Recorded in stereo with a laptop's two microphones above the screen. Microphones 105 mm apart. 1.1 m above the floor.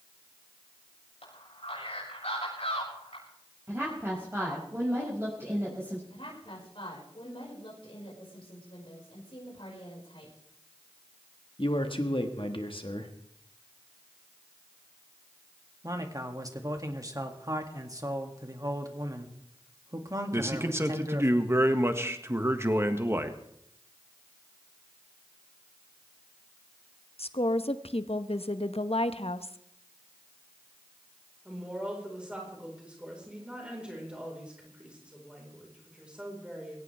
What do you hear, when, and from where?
1.2 s a man speaking: 85° left, 7 m
3.7 s a woman speaking: 25° right (ahead or behind), 6 m
6.1 s a woman speaking: 60° left (ahead or behind), 5.5 m
11.6 s a man speaking: 60° left (ahead or behind), 1.5 m
15.8 s a man speaking: 35° right (ahead or behind), 2.5 m
20.3 s a man speaking: 25° right (ahead or behind), 1.7 m
27.2 s a woman speaking: 75° left (ahead or behind), 1.0 m
31.4 s a woman speaking: 10° right (ahead or behind), 4.5 m